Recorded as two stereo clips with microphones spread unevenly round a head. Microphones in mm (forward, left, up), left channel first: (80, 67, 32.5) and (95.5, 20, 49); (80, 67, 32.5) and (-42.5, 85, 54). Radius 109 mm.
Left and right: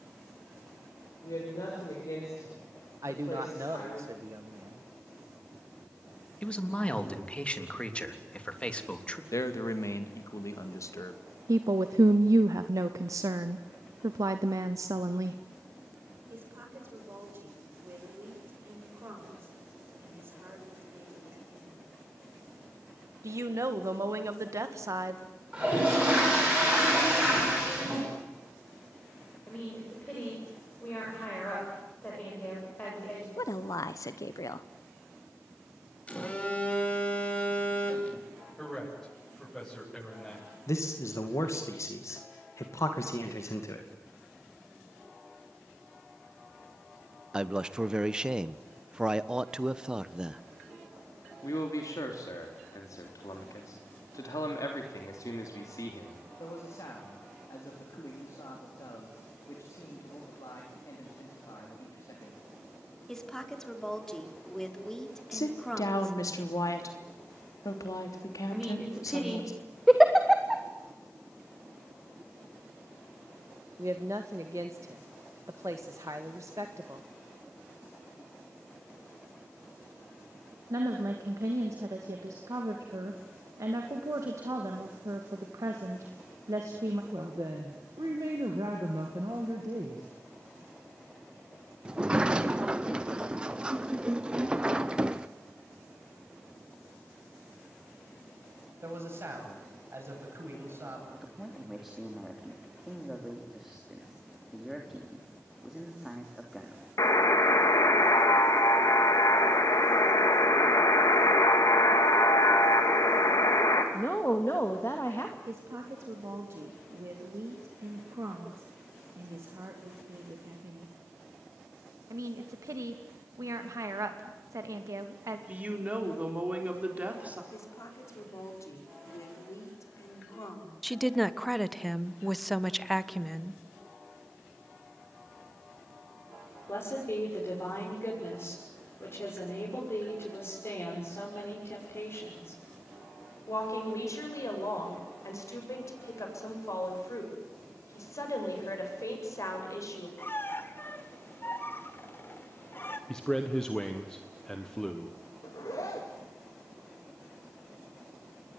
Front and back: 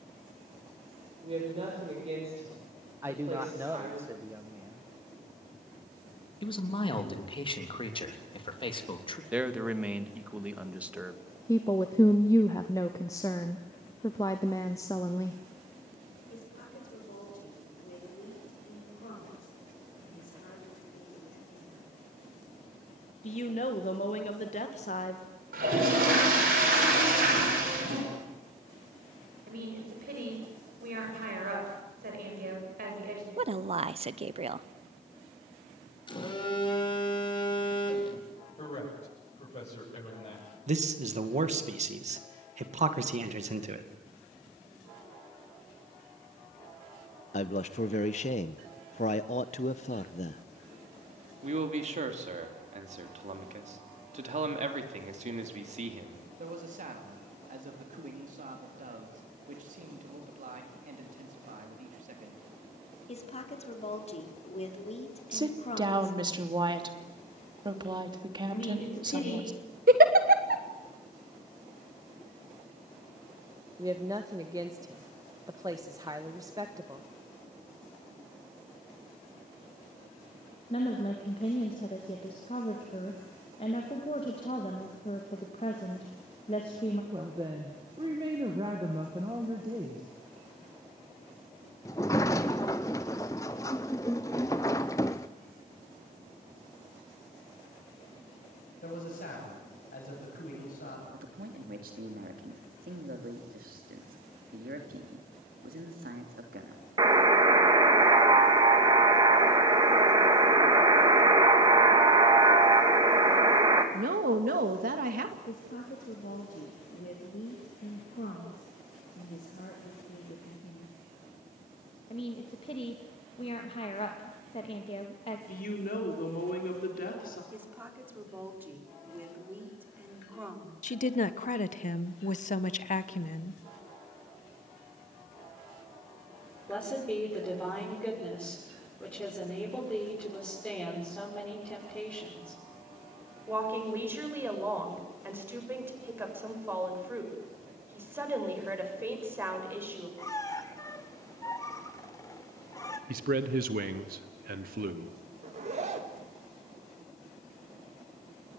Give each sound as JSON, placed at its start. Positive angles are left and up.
{"t": 1.2, "sound": "a woman speaking", "azimuth_deg": 135, "distance_m": 6.0}
{"t": 3.0, "sound": "a man speaking", "azimuth_deg": -115, "distance_m": 1.2}
{"t": 6.4, "sound": "a man speaking", "azimuth_deg": 40, "distance_m": 3.5}
{"t": 9.3, "sound": "a man speaking", "azimuth_deg": 95, "distance_m": 2.5}
{"t": 11.5, "sound": "a woman speaking", "azimuth_deg": -85, "distance_m": 0.8}
{"t": 16.3, "sound": "a woman speaking", "azimuth_deg": -35, "distance_m": 9.0}
{"t": 23.2, "sound": "a woman speaking", "azimuth_deg": -55, "distance_m": 2.0}
{"t": 25.5, "sound": "a toilet flushing", "azimuth_deg": -150, "distance_m": 5.5}
{"t": 29.5, "sound": "a woman speaking", "azimuth_deg": -175, "distance_m": 9.0}
{"t": 33.4, "sound": "a woman speaking", "azimuth_deg": 135, "distance_m": 1.2}
{"t": 36.1, "sound": "a phone buzzing", "azimuth_deg": 45, "distance_m": 5.0}
{"t": 38.6, "sound": "a man speaking", "azimuth_deg": 30, "distance_m": 9.0}
{"t": 40.7, "sound": "a man speaking", "azimuth_deg": 145, "distance_m": 2.5}
{"t": 47.3, "sound": "a man speaking", "azimuth_deg": -35, "distance_m": 0.8}
{"t": 51.4, "sound": "a man speaking", "azimuth_deg": 150, "distance_m": 3.0}
{"t": 56.4, "sound": "a man speaking", "azimuth_deg": 155, "distance_m": 4.0}
{"t": 63.1, "sound": "a woman speaking", "azimuth_deg": 25, "distance_m": 4.5}
{"t": 65.3, "sound": "a woman speaking", "azimuth_deg": 120, "distance_m": 3.0}
{"t": 68.5, "sound": "a woman speaking", "azimuth_deg": 15, "distance_m": 6.0}
{"t": 69.9, "sound": "a giggle", "azimuth_deg": -155, "distance_m": 1.4}
{"t": 73.8, "sound": "a woman speaking", "azimuth_deg": -120, "distance_m": 1.4}
{"t": 80.7, "sound": "a woman speaking", "azimuth_deg": -70, "distance_m": 2.5}
{"t": 87.1, "sound": "a woman speaking", "azimuth_deg": -120, "distance_m": 2.0}
{"t": 91.8, "sound": "a sliding door", "azimuth_deg": -85, "distance_m": 0.5}
{"t": 98.8, "sound": "a man speaking", "azimuth_deg": -40, "distance_m": 10.0}
{"t": 101.1, "sound": "a man speaking", "azimuth_deg": -155, "distance_m": 3.5}
{"t": 107.0, "sound": "a buzzer", "azimuth_deg": 115, "distance_m": 3.0}
{"t": 113.9, "sound": "a woman speaking", "azimuth_deg": -175, "distance_m": 2.0}
{"t": 115.5, "sound": "a woman speaking", "azimuth_deg": -50, "distance_m": 3.0}
{"t": 122.1, "sound": "a woman speaking", "azimuth_deg": -70, "distance_m": 3.0}
{"t": 125.5, "sound": "a woman speaking", "azimuth_deg": -20, "distance_m": 4.0}
{"t": 127.5, "sound": "a woman speaking", "azimuth_deg": 95, "distance_m": 6.0}
{"t": 130.8, "sound": "a woman speaking", "azimuth_deg": 10, "distance_m": 1.3}
{"t": 136.7, "sound": "a woman speaking", "azimuth_deg": 70, "distance_m": 7.0}
{"t": 143.5, "sound": "a woman speaking", "azimuth_deg": 100, "distance_m": 7.5}
{"t": 150.2, "sound": "a squeak", "azimuth_deg": 60, "distance_m": 2.5}
{"t": 153.1, "sound": "a man speaking", "azimuth_deg": -170, "distance_m": 1.4}
{"t": 155.4, "sound": "a zipper", "azimuth_deg": 150, "distance_m": 2.5}